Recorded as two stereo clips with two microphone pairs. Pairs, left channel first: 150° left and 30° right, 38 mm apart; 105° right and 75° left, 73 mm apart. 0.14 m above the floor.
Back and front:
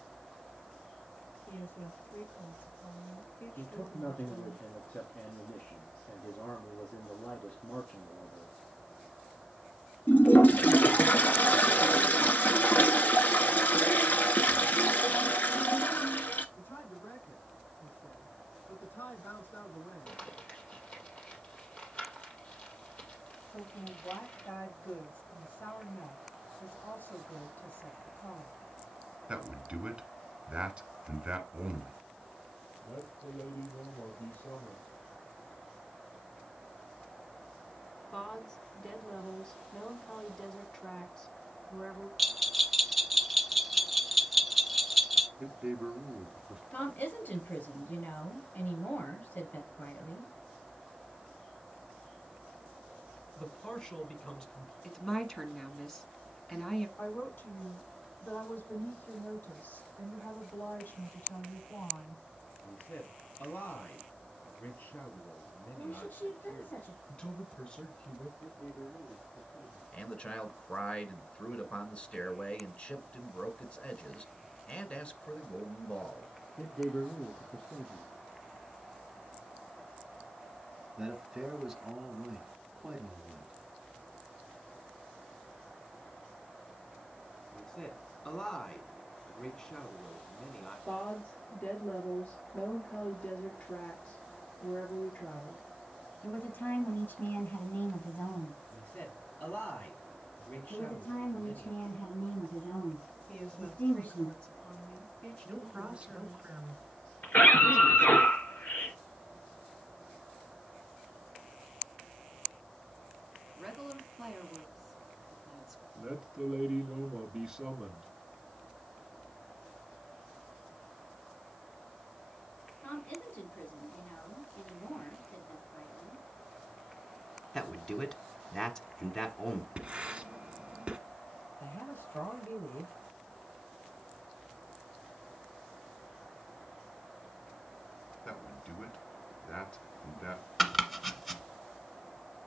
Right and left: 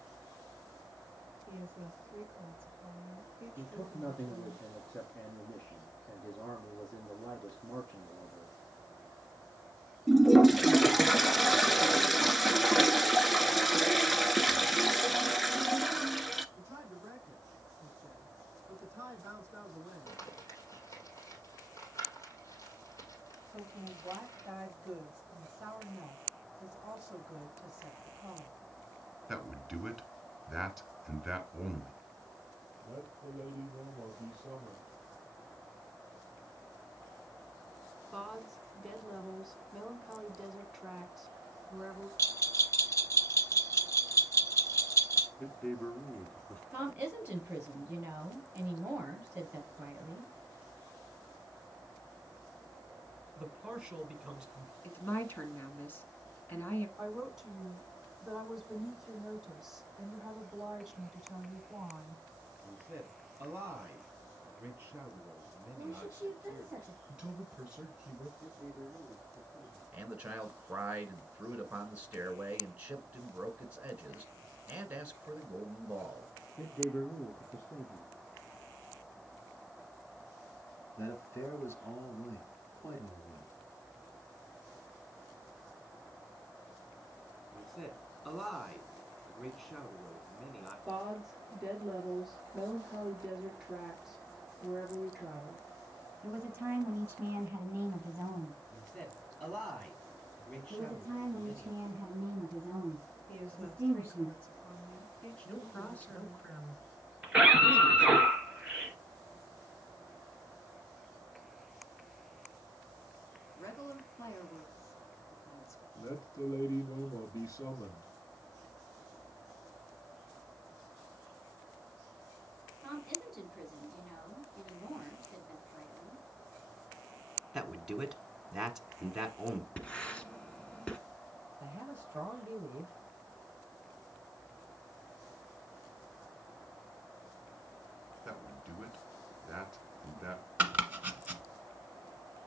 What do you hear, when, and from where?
1.5 s a woman speaking: 130° left, 4.5 m
3.6 s a man speaking: straight behind, 1.8 m
10.1 s a toilet flushing: 165° left, 0.7 m
16.6 s a man speaking: 135° left, 5.5 m
20.1 s crumpling: 150° right, 2.5 m
23.5 s a woman speaking: 145° left, 4.5 m
29.3 s a man speaking: 10° right, 1.3 m
32.8 s a man speaking: 145° left, 4 m
38.1 s a woman speaking: 155° left, 1.2 m
42.2 s a bell: 120° right, 0.7 m
45.4 s a man speaking: 80° right, 1.3 m
46.7 s a woman speaking: 140° left, 3.5 m
53.4 s a man speaking: 130° left, 1.6 m
54.8 s a woman speaking: 145° right, 1.5 m
57.0 s a woman speaking: 155° left, 6.5 m
62.6 s a man speaking: 135° left, 4 m
65.7 s a woman speaking: 140° left, 3.5 m
67.1 s a man speaking: 140° left, 1.8 m
68.4 s a man speaking: 160° left, 3 m
69.9 s a man speaking: 130° left, 1.6 m
76.6 s a man speaking: straight behind, 1.7 m
81.0 s a man speaking: 105° right, 1.7 m
87.5 s a man speaking: 165° left, 1.1 m
90.9 s a woman speaking: 160° left, 2 m
96.2 s a woman speaking: 135° left, 3.5 m
98.7 s a man speaking: 170° left, 4 m
100.7 s a woman speaking: 130° left, 3 m
103.3 s a woman speaking: 170° right, 2 m
105.5 s a woman speaking: 55° right, 1.6 m
107.2 s a scream: 150° left, 3 m
113.6 s a woman speaking: 120° right, 1.8 m
116.0 s a man speaking: 100° right, 2 m
122.8 s a woman speaking: 160° left, 3 m
127.5 s a man speaking: 140° left, 1.1 m
129.8 s writing: 50° right, 0.8 m
131.6 s a man speaking: 130° left, 6 m
138.2 s a man speaking: 145° left, 1.7 m
140.6 s chopping: 75° left, 1.1 m